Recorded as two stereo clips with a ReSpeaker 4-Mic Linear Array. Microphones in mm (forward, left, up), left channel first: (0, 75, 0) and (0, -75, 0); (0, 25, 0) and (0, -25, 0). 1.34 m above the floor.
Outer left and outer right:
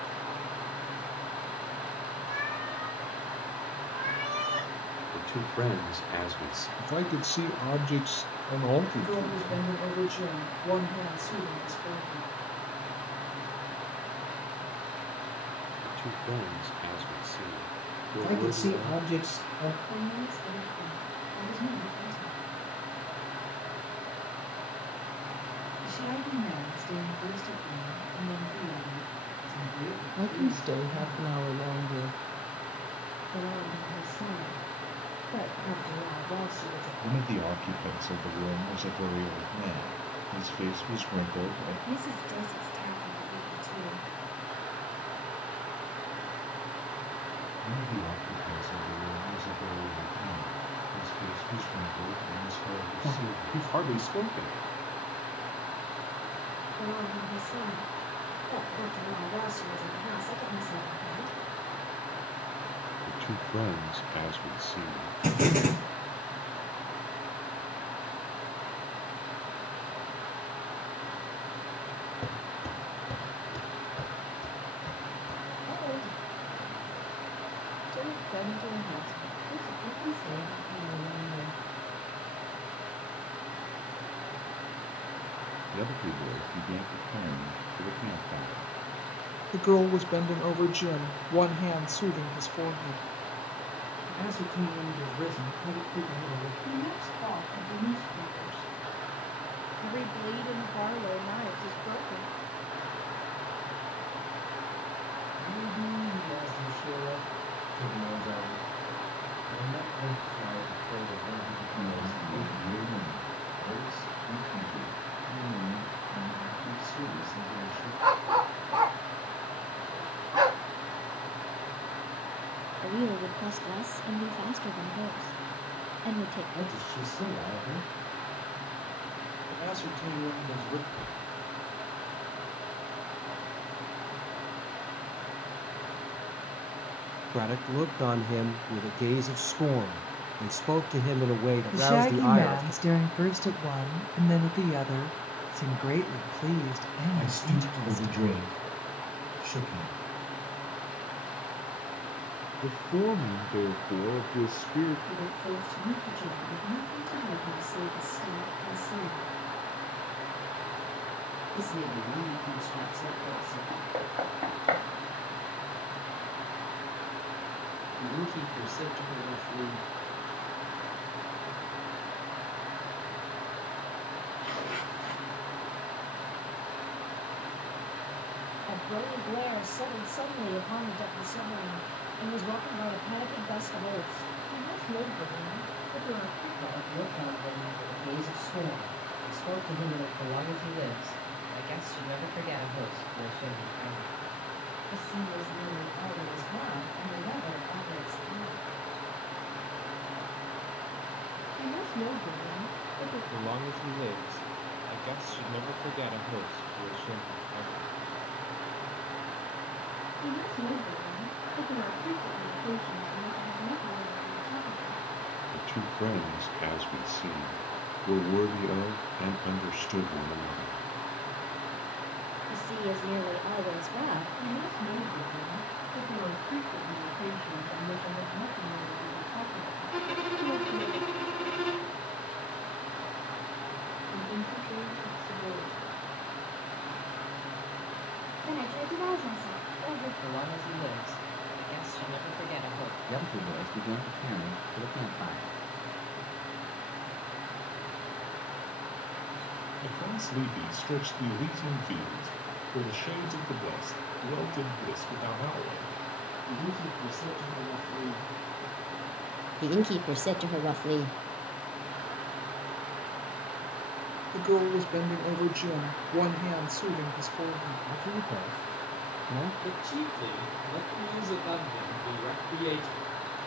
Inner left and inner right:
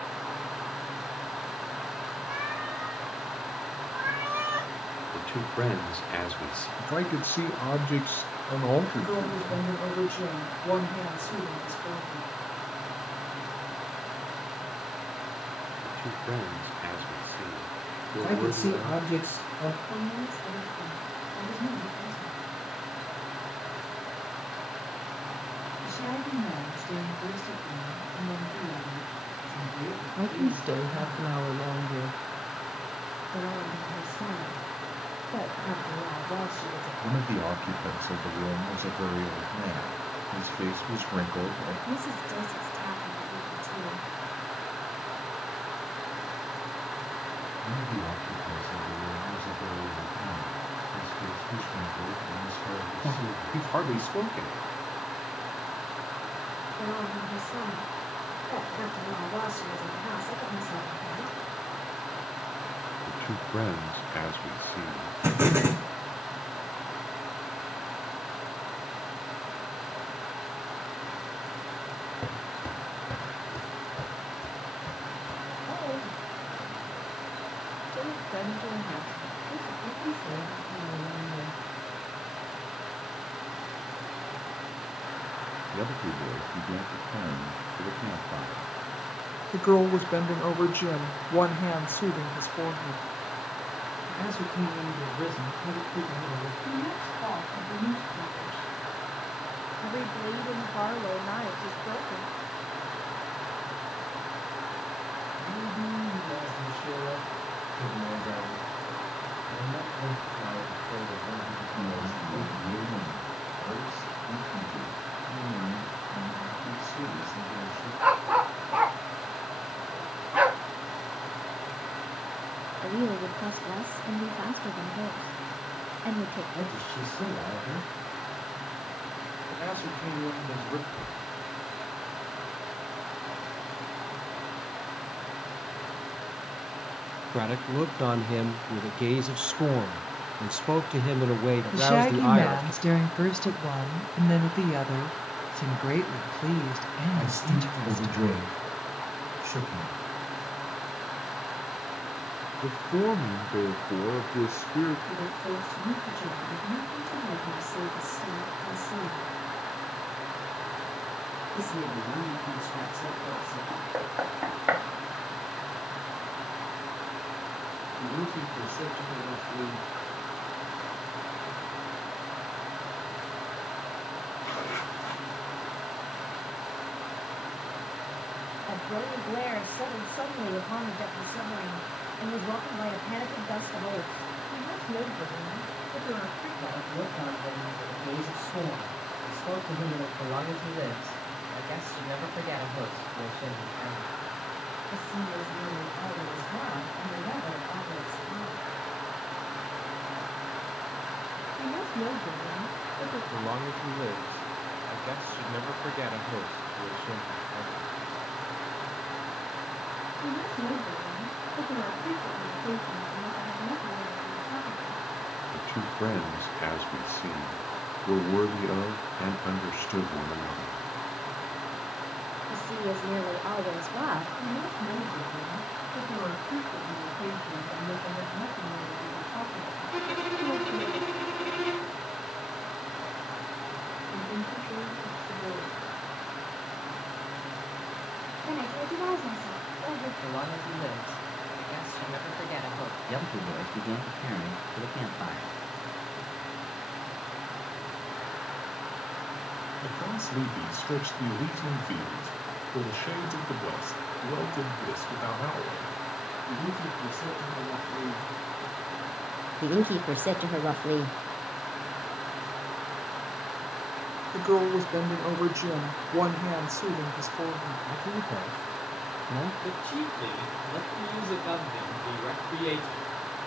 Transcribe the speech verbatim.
The two friends, as we see. If I could see objects unaltered. Two friends, as we see. If I could see objects unaltered. I can stay half an hour longer. One of the occupants of the room was a very old man. His face was wrinkled and Missus Desi's talking to people too. One of the occupants of the room was a very old man. His face was wrinkled and his hair was silver. He's hardly spoken. The two friends, as we see. One of the boys began to climb to the campfire. The girl was bending over Jim, one hand soothing his forehead. As he came in to risen, he was speaking over. The next part of the newspaper. Every blade in the parlor now is just broken. Maybe that's the sheriff. Good morning, guys. I'm not going to try to play the whole because with you and others, you can do healing and be serious and bullshit. A wheel would cost less and be faster than a horse, and would take place. What did she say, Oliver? As he came in the rip. Braddock looked on him with a gaze of scorn and spoke to him in a way that the roused the ire. The shaggy man, staring first at one and then at the other, seemed greatly pleased and interested. Overjoyed, shook him. The form, therefore, of your spirit will force you to join with nothing to make him say the sweet and sleep. This may be one whose hearts are closer. Looking for something else free. A brilliant glare settled suddenly upon the deck of the submarine and was welcomed by a panicky gust of oaths. He looked over him, but there were people that looked on him with a gaze of scorn and spoke to him in a derogatory words. I guess you never forget a horse or a soldier's friend. The sea was nearly idle as well, and the weather always fine. He must know Gillian, but the so long as he lives, I guess she'd never forget a host or a soldier's friend. He must know Gillian, but there are people in the station that want to have nothing more than sympathy. The two friends, as we see, were worthy of and understood one another. The sea was nearly idle as well. He must know Gillian, but there were people in the station that want to have nothing more than sympathy. An infantry of subordinates. Then I tried to rouse myself. So long as he lives, I guess you'll never forget a hope. The other two boys began preparing for the campfire. Across Leafy stretched the Elysian fields, where the shades of the dusk dwelt in bliss without highway. The innkeeper said to her roughly. The girl was bending over Jim, one hand soothing his forehead. After the test, no? But chiefly, let the music of him be recreation.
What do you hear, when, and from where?
2.2 s a cat meowing: 20° right (ahead or behind), 3.5 m; by 4.7 s 60° right (ahead or behind), 3 m
5.1 s a man speaking: 25° left (ahead or behind), 1.1 m
6.8 s a man speaking: 45° left (ahead or behind), 0.8 m
8.9 s a woman speaking: 50° left (ahead or behind), 2.5 m
15.8 s a man speaking: 40° right (ahead or behind), 0.6 m
18.1 s a man speaking: 50° left (ahead or behind), 1.8 m
19.8 s a woman speaking: 75° left (ahead or behind), 4 m
25.8 s a woman speaking: 70° left (ahead or behind), 3.5 m
30.2 s a woman speaking: 30° right (ahead or behind), 1.1 m
33.3 s a woman speaking: 55° left (ahead or behind), 1.3 m
37.0 s a man speaking: 55° right (ahead or behind), 0.9 m
41.9 s a woman speaking: 65° right (ahead or behind), 0.9 m
47.6 s a man speaking: 40° left (ahead or behind), 3.5 m
53.0 s a man speaking: 40° left (ahead or behind), 1.2 m
56.8 s a woman speaking: 60° left (ahead or behind), 6.5 m
63.1 s a man speaking: 45° left (ahead or behind), 0.6 m
65.2 s an explosion: 60° right (ahead or behind), 3 m
72.2 s footsteps: 40° left (ahead or behind), 1.6 m; by 75.4 s 50° left (ahead or behind), 4 m
75.7 s a man speaking: 55° left (ahead or behind), 2.5 m
77.9 s a woman speaking: 30° left (ahead or behind), 1.0 m
79.8 s a woman speaking: 40° left (ahead or behind), 6 m
85.7 s a man speaking: 75° right (ahead or behind), 0.6 m
89.5 s a woman speaking: 45° left (ahead or behind), 0.7 m
94.1 s a man speaking: 15° left (ahead or behind), 1.5 m
96.7 s a woman speaking: 45° left (ahead or behind), 4 m
99.8 s a woman speaking: 70° left (ahead or behind), 1.2 m
105.4 s a man speaking: 20° right (ahead or behind), 4.5 m
111.8 s a man speaking: 75° left (ahead or behind), 7.5 m
118.0 s a dog barking: 30° right (ahead or behind), 0.8 m
122.8 s a woman speaking: 40° right (ahead or behind), 0.6 m
126.5 s a man speaking: 25° left (ahead or behind), 4 m
129.5 s a man speaking: 40° left (ahead or behind), 3 m
130.9 s a whoosh: 65° left (ahead or behind), 5.5 m
137.3 s a man speaking: 20° right (ahead or behind), 0.6 m
141.7 s a woman speaking: 15° left (ahead or behind), 0.9 m
147.1 s a man speaking: 70° right (ahead or behind), 1.4 m
152.6 s a man speaking: 65° left (ahead or behind), 0.6 m
155.1 s a woman speaking: 70° left (ahead or behind), 7 m
161.5 s a woman speaking: 55° left (ahead or behind), 6.5 m
163.7 s knocking: 35° right (ahead or behind), 1.8 m
168.0 s a woman speaking: 45° right (ahead or behind), 2.5 m
174.4 s a zipper: 75° left (ahead or behind), 6.5 m
178.7 s a woman speaking: 35° left (ahead or behind), 1.2 m
184.5 s a woman speaking: 35° left (ahead or behind), 2 m
186.6 s a man speaking: 55° left (ahead or behind), 7 m
190.2 s a man speaking: 65° right (ahead or behind), 1.8 m
194.9 s a woman speaking: 50° left (ahead or behind), 5 m
201.6 s a woman speaking: 65° left (ahead or behind), 0.9 m
203.3 s a man speaking: 45° right (ahead or behind), 0.7 m
210.2 s a woman speaking: 80° left, 3 m
215.5 s a man speaking: 55° left (ahead or behind), 0.9 m
222.5 s a woman speaking: 55° right (ahead or behind), 1.3 m
224.4 s a woman speaking: 85° left, 2.5 m
229.9 s a violin: 5° right (ahead or behind), 1.6 m
234.1 s a woman speaking: 55° left (ahead or behind), 5 m
238.4 s a woman speaking: 5° right (ahead or behind), 1.3 m
240.2 s a man speaking: 45° left (ahead or behind), 1.4 m
243.1 s a man speaking: 25° left (ahead or behind), 1.3 m
249.8 s a man speaking: 55° left (ahead or behind), 1.6 m
256.4 s a woman speaking: 50° left (ahead or behind), 7 m
259.6 s a woman speaking: 40° right (ahead or behind), 0.8 m
264.3 s a woman speaking: 80° right, 0.8 m
267.9 s a man speaking: 35° right (ahead or behind), 0.7 m
269.6 s a man speaking: 25° left (ahead or behind), 3.5 m